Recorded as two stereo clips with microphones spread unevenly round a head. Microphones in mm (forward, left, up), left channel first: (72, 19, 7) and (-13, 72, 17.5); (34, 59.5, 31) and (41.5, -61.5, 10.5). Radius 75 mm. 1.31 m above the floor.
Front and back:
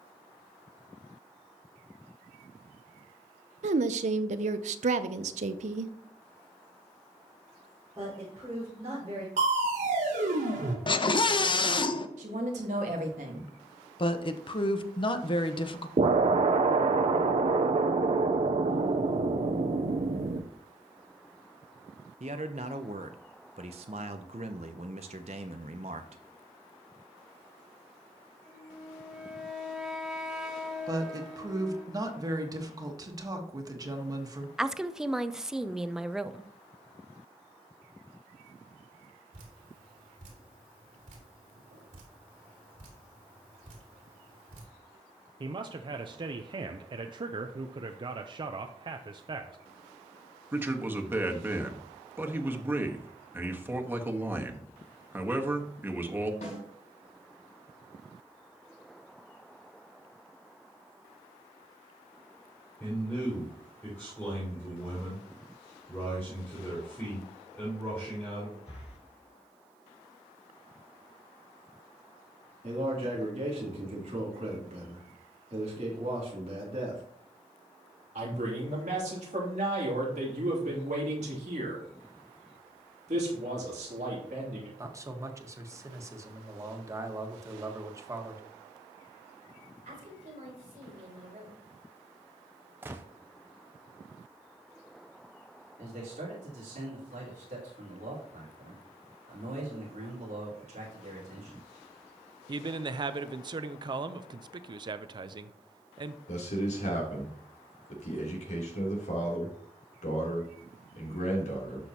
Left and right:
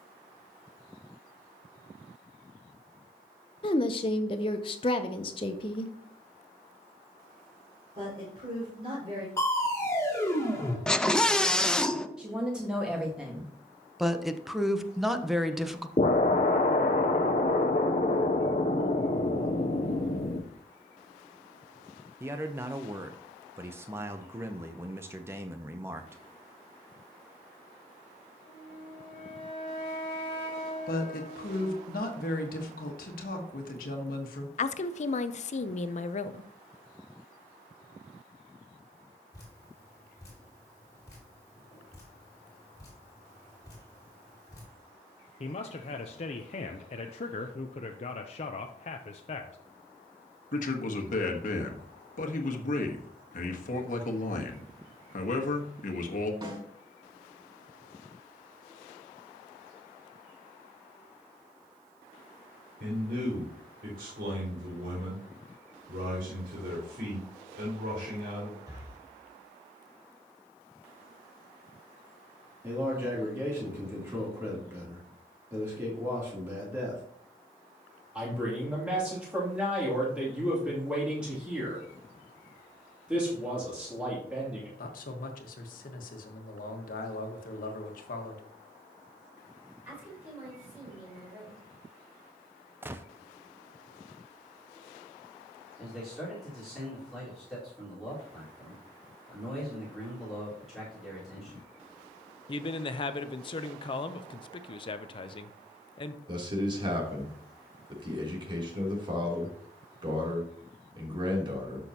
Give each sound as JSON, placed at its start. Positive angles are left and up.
{"t": 3.6, "sound": "a woman speaking", "azimuth_deg": 150, "distance_m": 0.7}
{"t": 8.0, "sound": "a woman speaking", "azimuth_deg": -145, "distance_m": 5.5}
{"t": 9.4, "sound": "crushing", "azimuth_deg": 165, "distance_m": 1.2}
{"t": 10.9, "sound": "a scream", "azimuth_deg": 10, "distance_m": 0.9}
{"t": 12.2, "sound": "a woman speaking", "azimuth_deg": -170, "distance_m": 1.6}
{"t": 14.0, "sound": "a woman speaking", "azimuth_deg": 0, "distance_m": 1.0}
{"t": 16.0, "sound": "an explosion", "azimuth_deg": 135, "distance_m": 0.7}
{"t": 22.2, "sound": "a man speaking", "azimuth_deg": -160, "distance_m": 0.7}
{"t": 28.4, "sound": "a flute", "azimuth_deg": 65, "distance_m": 1.7}
{"t": 30.9, "sound": "a woman speaking", "azimuth_deg": 95, "distance_m": 1.5}
{"t": 34.6, "sound": "a woman speaking", "azimuth_deg": 65, "distance_m": 0.7}
{"t": 39.3, "sound": "dripping", "azimuth_deg": 165, "distance_m": 3.0}
{"t": 45.4, "sound": "a man speaking", "azimuth_deg": 120, "distance_m": 0.6}
{"t": 50.5, "sound": "a man speaking", "azimuth_deg": 80, "distance_m": 1.4}
{"t": 56.4, "sound": "a snare drum", "azimuth_deg": -30, "distance_m": 6.0}
{"t": 62.8, "sound": "a man speaking", "azimuth_deg": -110, "distance_m": 4.5}
{"t": 68.7, "sound": "breathing", "azimuth_deg": -20, "distance_m": 4.0}
{"t": 72.6, "sound": "a man speaking", "azimuth_deg": -160, "distance_m": 3.0}
{"t": 78.2, "sound": "a man speaking", "azimuth_deg": -170, "distance_m": 3.0}
{"t": 84.8, "sound": "a man speaking", "azimuth_deg": 90, "distance_m": 1.5}
{"t": 89.8, "sound": "a woman speaking", "azimuth_deg": -165, "distance_m": 4.0}
{"t": 92.8, "sound": "a gunshot", "azimuth_deg": -140, "distance_m": 0.5}
{"t": 95.8, "sound": "a man speaking", "azimuth_deg": -175, "distance_m": 4.0}
{"t": 102.5, "sound": "a man speaking", "azimuth_deg": 130, "distance_m": 0.6}
{"t": 106.3, "sound": "a man speaking", "azimuth_deg": -35, "distance_m": 3.0}